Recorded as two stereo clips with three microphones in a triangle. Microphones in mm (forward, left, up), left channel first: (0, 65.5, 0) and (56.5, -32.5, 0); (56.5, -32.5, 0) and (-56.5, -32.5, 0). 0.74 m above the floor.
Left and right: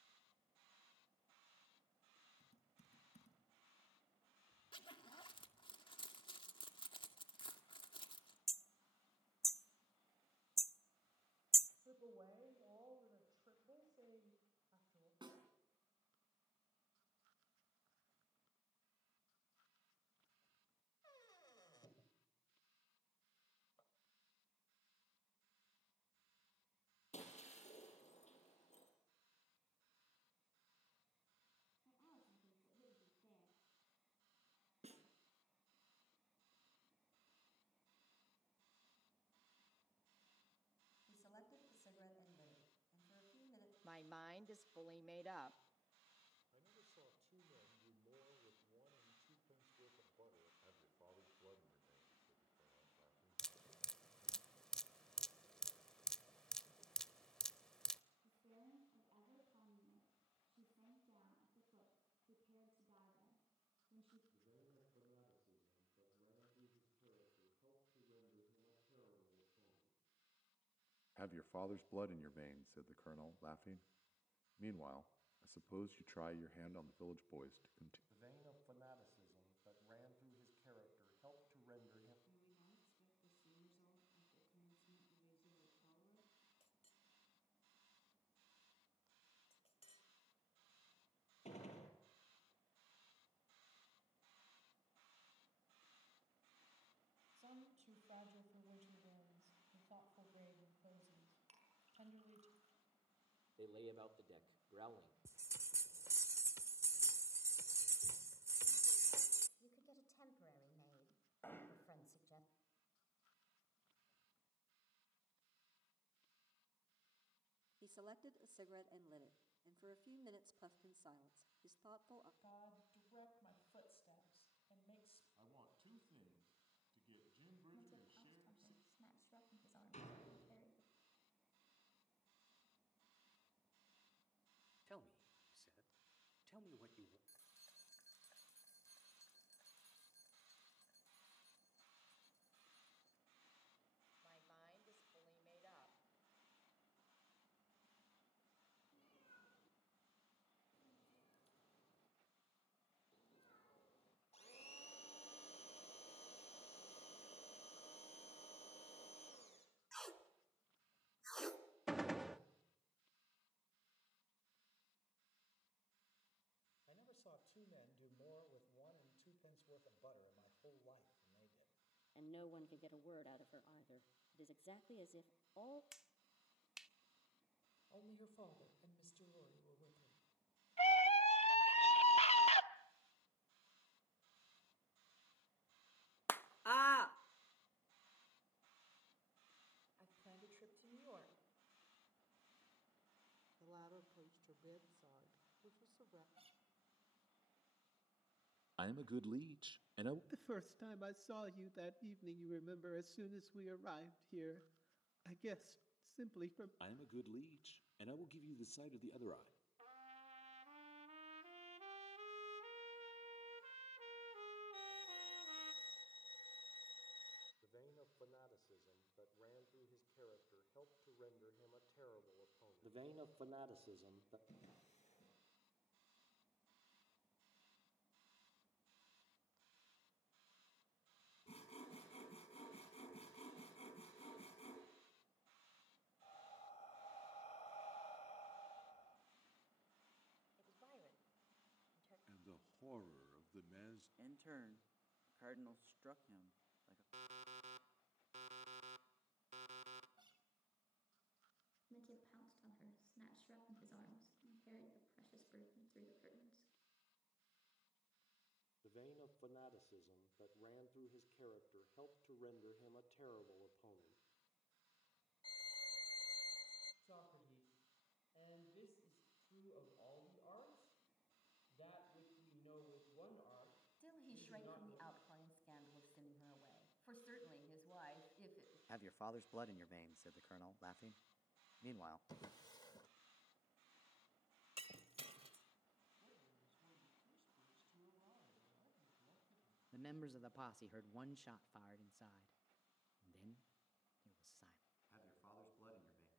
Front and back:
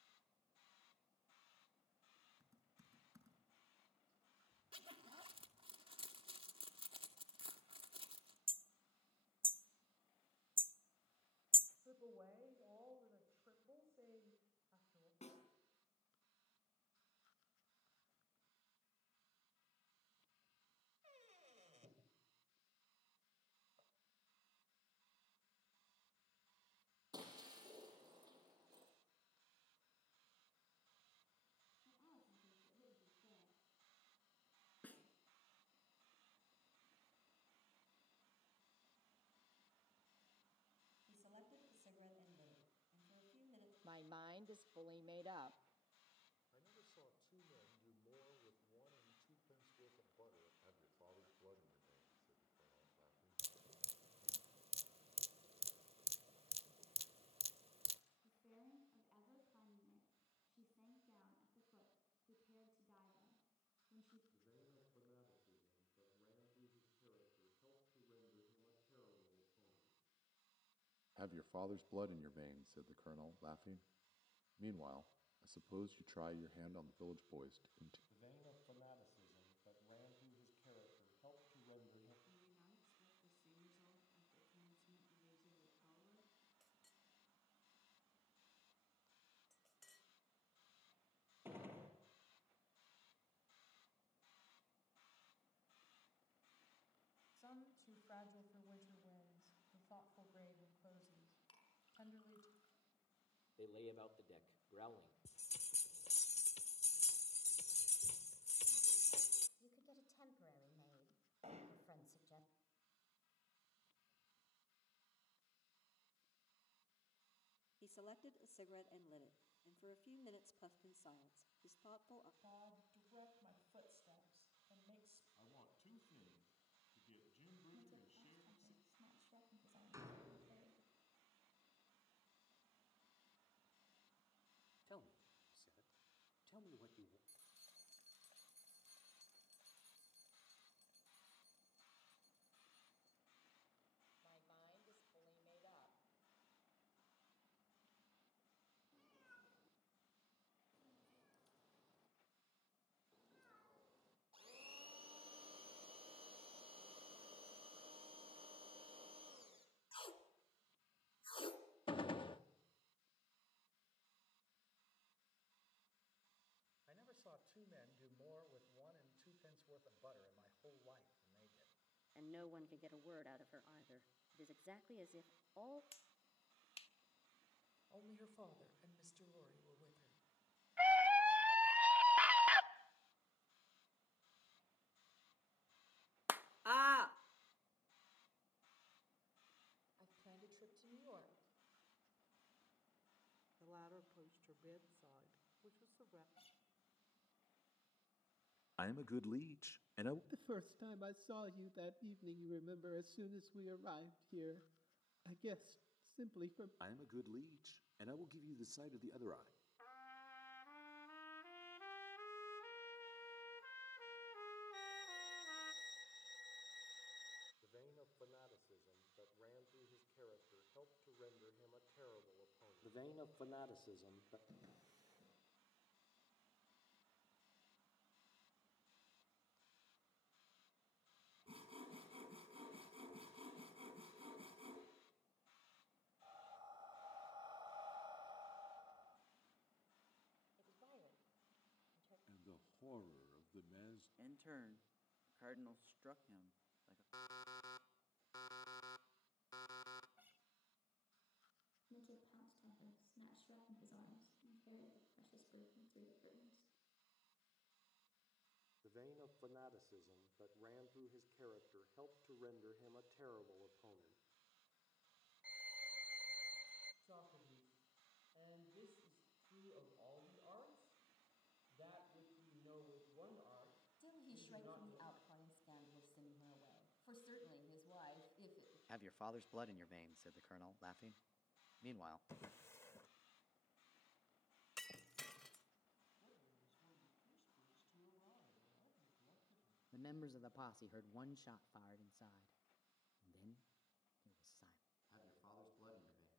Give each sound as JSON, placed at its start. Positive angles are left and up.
{"t": 2.4, "sound": "typing on a keyboard", "azimuth_deg": 115, "distance_m": 6.0}
{"t": 4.7, "sound": "a zipper", "azimuth_deg": 155, "distance_m": 2.0}
{"t": 8.5, "sound": "hammering", "azimuth_deg": -155, "distance_m": 0.8}
{"t": 11.8, "sound": "a woman speaking", "azimuth_deg": -115, "distance_m": 4.5}
{"t": 15.2, "sound": "a snare drum", "azimuth_deg": -10, "distance_m": 7.5}
{"t": 21.0, "sound": "a squeak", "azimuth_deg": 175, "distance_m": 2.0}
{"t": 27.1, "sound": "breaking glass", "azimuth_deg": 125, "distance_m": 7.5}
{"t": 31.9, "sound": "a woman speaking", "azimuth_deg": 55, "distance_m": 7.0}
{"t": 34.8, "sound": "a snare drum", "azimuth_deg": -75, "distance_m": 4.5}
{"t": 41.1, "sound": "a woman speaking", "azimuth_deg": 180, "distance_m": 5.5}
{"t": 43.8, "sound": "a woman speaking", "azimuth_deg": -150, "distance_m": 0.6}
{"t": 46.5, "sound": "a man speaking", "azimuth_deg": -45, "distance_m": 3.0}
{"t": 50.6, "sound": "a man speaking", "azimuth_deg": -125, "distance_m": 3.0}
{"t": 53.4, "sound": "dripping", "azimuth_deg": -155, "distance_m": 0.9}
{"t": 58.2, "sound": "a woman speaking", "azimuth_deg": -95, "distance_m": 6.5}
{"t": 64.3, "sound": "a man speaking", "azimuth_deg": -75, "distance_m": 8.0}
{"t": 71.2, "sound": "a man speaking", "azimuth_deg": 180, "distance_m": 0.5}
{"t": 78.1, "sound": "a man speaking", "azimuth_deg": 5, "distance_m": 4.0}
{"t": 82.3, "sound": "a woman speaking", "azimuth_deg": 85, "distance_m": 6.5}
{"t": 86.6, "sound": "a clink", "azimuth_deg": 90, "distance_m": 2.0}
{"t": 91.5, "sound": "a gunshot", "azimuth_deg": 110, "distance_m": 6.5}
{"t": 97.4, "sound": "a woman speaking", "azimuth_deg": -65, "distance_m": 4.5}
{"t": 101.5, "sound": "a clink", "azimuth_deg": -40, "distance_m": 6.0}
{"t": 103.6, "sound": "a man speaking", "azimuth_deg": -20, "distance_m": 1.7}
{"t": 105.2, "sound": "a bell", "azimuth_deg": 5, "distance_m": 0.8}
{"t": 109.6, "sound": "a woman speaking", "azimuth_deg": 60, "distance_m": 3.5}
{"t": 111.4, "sound": "hammering", "azimuth_deg": -170, "distance_m": 3.5}
{"t": 117.8, "sound": "a woman speaking", "azimuth_deg": -15, "distance_m": 1.5}
{"t": 122.4, "sound": "a woman speaking", "azimuth_deg": 150, "distance_m": 5.0}
{"t": 125.4, "sound": "a man speaking", "azimuth_deg": -20, "distance_m": 5.0}
{"t": 127.7, "sound": "a woman speaking", "azimuth_deg": -175, "distance_m": 3.5}
{"t": 129.9, "sound": "a door slam", "azimuth_deg": 115, "distance_m": 5.0}
{"t": 134.9, "sound": "a man speaking", "azimuth_deg": 35, "distance_m": 1.9}
{"t": 137.3, "sound": "keys jangling", "azimuth_deg": -175, "distance_m": 3.0}
{"t": 144.2, "sound": "a woman speaking", "azimuth_deg": 30, "distance_m": 3.5}
{"t": 148.9, "sound": "a cat meowing", "azimuth_deg": 85, "distance_m": 4.5}
{"t": 154.3, "sound": "a blender", "azimuth_deg": 145, "distance_m": 5.5}
{"t": 159.9, "sound": "tape being pulled", "azimuth_deg": 35, "distance_m": 1.9}
{"t": 161.9, "sound": "a gunshot", "azimuth_deg": 25, "distance_m": 1.1}
{"t": 166.9, "sound": "a man speaking", "azimuth_deg": 100, "distance_m": 3.0}
{"t": 172.2, "sound": "a woman speaking", "azimuth_deg": 100, "distance_m": 1.0}
{"t": 175.9, "sound": "a finger snap", "azimuth_deg": 25, "distance_m": 1.3}
{"t": 177.9, "sound": "a woman speaking", "azimuth_deg": 90, "distance_m": 3.5}
{"t": 180.8, "sound": "a scream", "azimuth_deg": 105, "distance_m": 1.2}
{"t": 186.3, "sound": "a scream", "azimuth_deg": 145, "distance_m": 0.6}
{"t": 190.0, "sound": "a woman speaking", "azimuth_deg": -130, "distance_m": 3.5}
{"t": 193.6, "sound": "a woman speaking", "azimuth_deg": -110, "distance_m": 2.0}
{"t": 196.3, "sound": "a guitar", "azimuth_deg": -30, "distance_m": 4.5}
{"t": 198.8, "sound": "a man speaking", "azimuth_deg": -55, "distance_m": 0.6}
{"t": 200.3, "sound": "a man speaking", "azimuth_deg": -150, "distance_m": 0.8}
{"t": 206.8, "sound": "a man speaking", "azimuth_deg": 125, "distance_m": 1.0}
{"t": 209.8, "sound": "a trumpet", "azimuth_deg": -70, "distance_m": 1.6}
{"t": 214.7, "sound": "a violin", "azimuth_deg": 90, "distance_m": 0.6}
{"t": 217.6, "sound": "a man speaking", "azimuth_deg": 65, "distance_m": 2.5}
{"t": 222.8, "sound": "a man speaking", "azimuth_deg": -40, "distance_m": 2.0}
{"t": 224.5, "sound": "a drawer", "azimuth_deg": 125, "distance_m": 7.0}
{"t": 231.5, "sound": "sawing", "azimuth_deg": 145, "distance_m": 5.5}
{"t": 236.2, "sound": "breathing", "azimuth_deg": 135, "distance_m": 3.5}
{"t": 240.6, "sound": "a woman speaking", "azimuth_deg": -150, "distance_m": 3.0}
{"t": 242.3, "sound": "a man speaking", "azimuth_deg": 30, "distance_m": 1.0}
{"t": 244.2, "sound": "a man speaking", "azimuth_deg": -120, "distance_m": 1.1}
{"t": 247.1, "sound": "an alarm clock", "azimuth_deg": -60, "distance_m": 0.9}
{"t": 250.2, "sound": "a guitar", "azimuth_deg": -105, "distance_m": 5.5}
{"t": 251.9, "sound": "a woman speaking", "azimuth_deg": 40, "distance_m": 9.5}
{"t": 258.8, "sound": "a man speaking", "azimuth_deg": 120, "distance_m": 1.6}
{"t": 265.4, "sound": "a violin", "azimuth_deg": 105, "distance_m": 0.7}
{"t": 267.0, "sound": "a man speaking", "azimuth_deg": 145, "distance_m": 4.0}
{"t": 274.0, "sound": "a woman speaking", "azimuth_deg": 40, "distance_m": 4.5}
{"t": 278.9, "sound": "a man speaking", "azimuth_deg": 75, "distance_m": 0.5}
{"t": 282.3, "sound": "a drawer", "azimuth_deg": 65, "distance_m": 1.0}
{"t": 284.8, "sound": "breaking glass", "azimuth_deg": -90, "distance_m": 1.8}
{"t": 286.2, "sound": "a man speaking", "azimuth_deg": -25, "distance_m": 5.5}
{"t": 289.9, "sound": "a man speaking", "azimuth_deg": 30, "distance_m": 0.6}
{"t": 295.1, "sound": "a man speaking", "azimuth_deg": 50, "distance_m": 7.5}